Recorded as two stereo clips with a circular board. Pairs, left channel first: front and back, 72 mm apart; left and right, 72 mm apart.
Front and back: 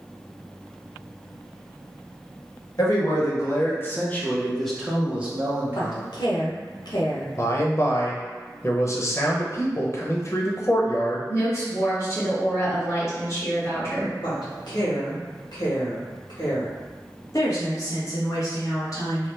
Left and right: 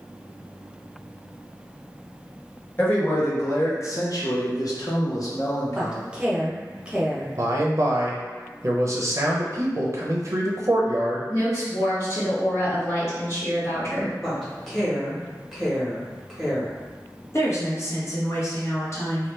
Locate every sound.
2.8 s a man speaking: 30° left, 1.3 m; by 6.0 s 130° left, 1.1 m
5.7 s a woman speaking: 15° right, 0.8 m
7.4 s a man speaking: 45° right, 0.7 m
11.3 s a woman speaking: 50° left, 1.5 m
14.2 s a woman speaking: straight ahead, 1.5 m
17.3 s a woman speaking: 40° left, 1.1 m